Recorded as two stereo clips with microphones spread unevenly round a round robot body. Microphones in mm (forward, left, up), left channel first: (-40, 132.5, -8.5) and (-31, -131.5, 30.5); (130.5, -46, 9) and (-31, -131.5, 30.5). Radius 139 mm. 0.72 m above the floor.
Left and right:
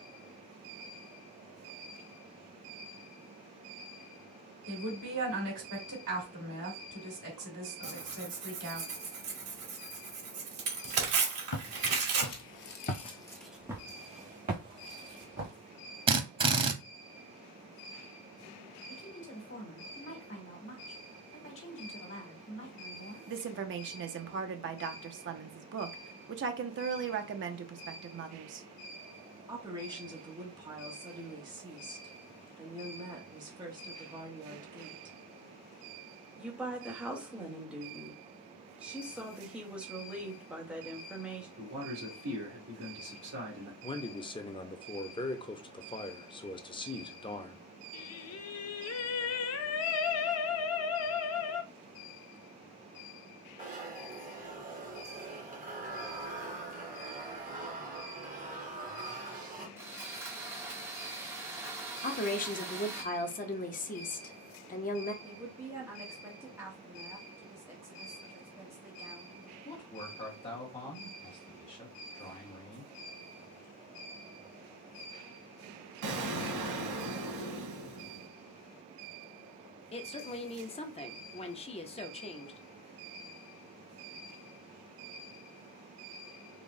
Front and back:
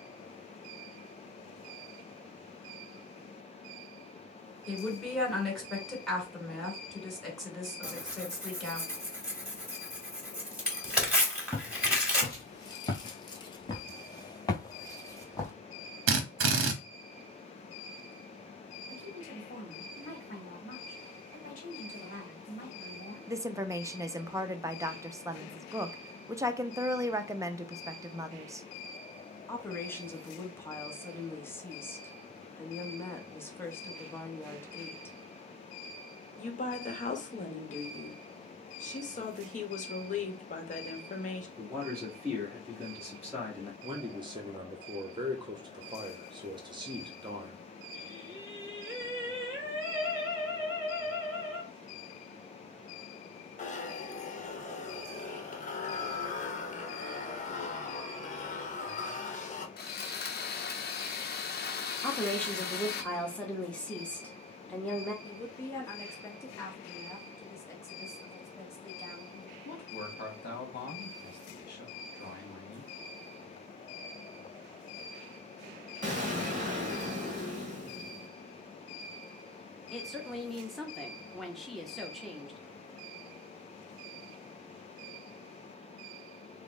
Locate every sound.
4.7 s a woman speaking: 60° right, 2.5 m
7.8 s tearing paper: 65° right, 2 m
11.5 s footsteps: 115° left, 1.2 m; by 15.5 s 50° right, 1.7 m
16.1 s a drill: 160° right, 0.6 m
18.9 s a woman speaking: 65° left, 1.8 m
23.3 s a woman speaking: 80° right, 0.6 m
29.5 s a woman speaking: 15° right, 0.9 m
36.4 s a woman speaking: 5° left, 1.0 m
41.6 s a man speaking: 65° right, 1.5 m
43.8 s a man speaking: 145° left, 0.5 m
47.9 s singing: 130° left, 0.5 m
53.6 s a zipper: 25° right, 1.0 m
59.8 s sawing: 5° right, 0.8 m
62.0 s a woman speaking: 100° left, 0.6 m
65.2 s a woman speaking: straight ahead, 0.9 m
69.7 s a man speaking: 35° left, 1.3 m
76.0 s an explosion: 105° right, 1.5 m
79.9 s a woman speaking: 105° left, 0.5 m